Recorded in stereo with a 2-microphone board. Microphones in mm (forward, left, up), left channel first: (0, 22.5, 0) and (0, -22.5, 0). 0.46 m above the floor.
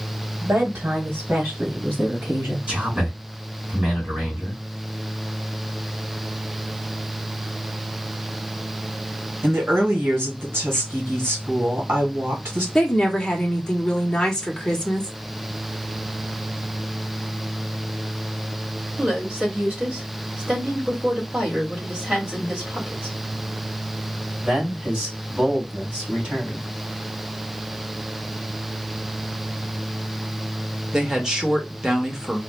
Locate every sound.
0.4 s a woman speaking: 55° right (ahead or behind), 1.2 m; by 2.6 s 50° right (ahead or behind), 3 m
2.7 s a man speaking: 20° right (ahead or behind), 3.5 m
9.4 s a woman speaking: 50° right (ahead or behind), 1.7 m
12.8 s a woman speaking: 15° left (ahead or behind), 1.0 m
19.0 s a woman speaking: 20° right (ahead or behind), 2 m
24.4 s a man speaking: 25° right (ahead or behind), 2.5 m
30.9 s a woman speaking: 10° right (ahead or behind), 1.0 m